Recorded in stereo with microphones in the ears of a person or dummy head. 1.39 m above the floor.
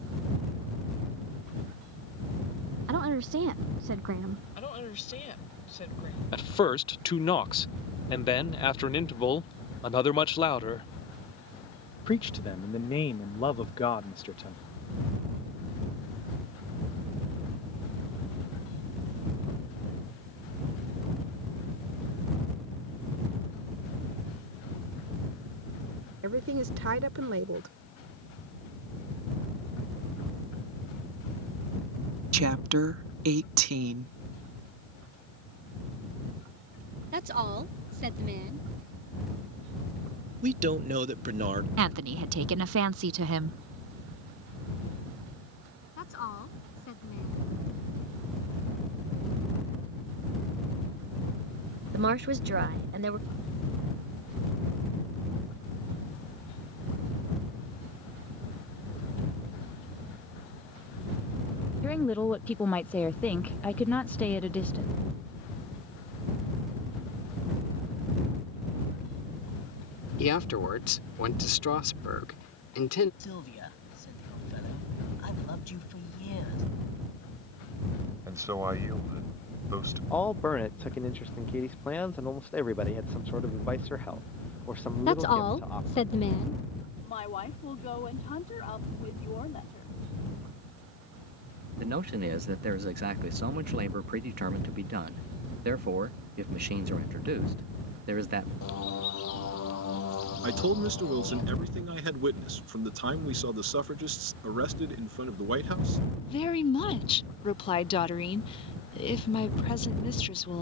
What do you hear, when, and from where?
2.9 s a woman speaking: 60° right (ahead or behind)
4.6 s a woman speaking: 35° left (ahead or behind)
6.3 s a man speaking: 20° left (ahead or behind)
12.1 s a man speaking: 25° left (ahead or behind)
26.2 s a woman speaking: 65° right (ahead or behind)
32.3 s a woman speaking: 85° right
37.1 s a woman speaking: 50° right (ahead or behind)
40.4 s a man speaking: 45° right (ahead or behind)
41.8 s a woman speaking: 70° right (ahead or behind)
46.0 s a woman speaking: 70° left (ahead or behind)
51.9 s a woman speaking: 55° right (ahead or behind)
61.8 s a woman speaking: 5° left (ahead or behind)
70.2 s a man speaking: 85° left
73.2 s a man speaking: 90° left
78.2 s a man speaking: 10° right (ahead or behind)
80.1 s a man speaking: 10° left (ahead or behind)
85.1 s a woman speaking: 30° left (ahead or behind)
87.0 s a woman speaking: 40° left (ahead or behind)
91.8 s a man speaking: 45° right (ahead or behind)
98.6 s a bird: 85° left
100.4 s a man speaking: 65° right (ahead or behind)
106.2 s a woman speaking: 25° left (ahead or behind)